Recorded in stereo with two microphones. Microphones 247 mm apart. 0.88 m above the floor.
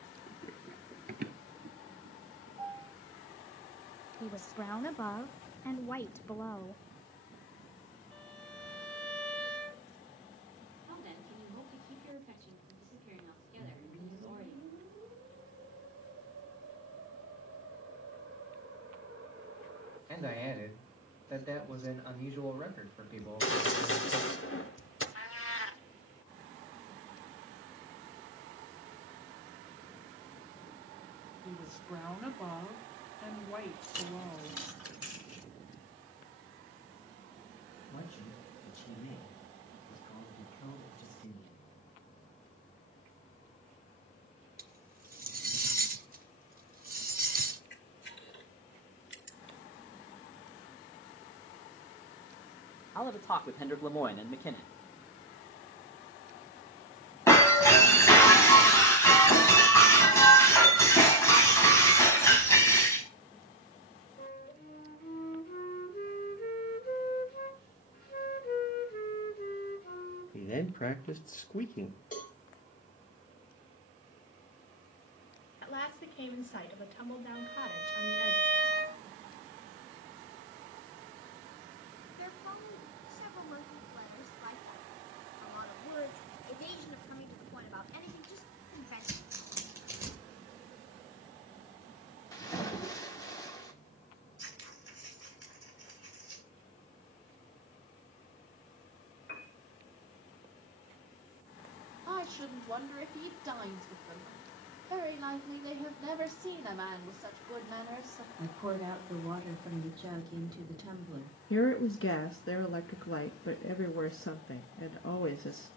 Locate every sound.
0.3 s running footsteps: 30° left (ahead or behind), 1.2 m; by 2.6 s 60° right (ahead or behind), 2.5 m
2.6 s a piano: 25° right (ahead or behind), 6.5 m
4.2 s a woman speaking: 10° left (ahead or behind), 0.5 m
8.1 s a violin: 5° left (ahead or behind), 0.7 m
10.9 s a woman speaking: 30° right (ahead or behind), 3 m
13.6 s a whoosh: 50° right (ahead or behind), 5 m
20.1 s a man speaking: 15° right (ahead or behind), 2 m
23.2 s a gunshot: 55° left (ahead or behind), 0.8 m
25.1 s a cat meowing: 60° left (ahead or behind), 0.7 m
31.4 s a woman speaking: centre (ahead or behind), 1.6 m
33.8 s a dropped coin: 70° left (ahead or behind), 3 m
37.9 s a man speaking: 30° left (ahead or behind), 3.5 m
44.6 s cutlery clinking: 35° right (ahead or behind), 0.7 m
47.7 s a camera shutter: 45° left (ahead or behind), 1.5 m
53.0 s a man speaking: 10° left (ahead or behind), 0.9 m
57.3 s breaking glass: 10° left (ahead or behind), 3 m
64.2 s a flute: 35° left (ahead or behind), 0.9 m
70.3 s a man speaking: 30° left (ahead or behind), 0.9 m
72.1 s a cowbell: 30° left (ahead or behind), 3 m
75.6 s a woman speaking: 50° left (ahead or behind), 1.6 m
77.3 s a violin: 45° right (ahead or behind), 1.8 m
82.2 s a woman speaking: 70° left (ahead or behind), 1.1 m
88.1 s tearing paper: 10° right (ahead or behind), 3 m
92.3 s a splash: 15° left (ahead or behind), 2.0 m
94.4 s scissors: 65° right (ahead or behind), 3 m
99.3 s a piano: 45° left (ahead or behind), 1.9 m
102.1 s a woman speaking: 15° right (ahead or behind), 1.7 m
108.4 s a woman speaking: 15° right (ahead or behind), 2.5 m
111.5 s a woman speaking: 55° left (ahead or behind), 0.7 m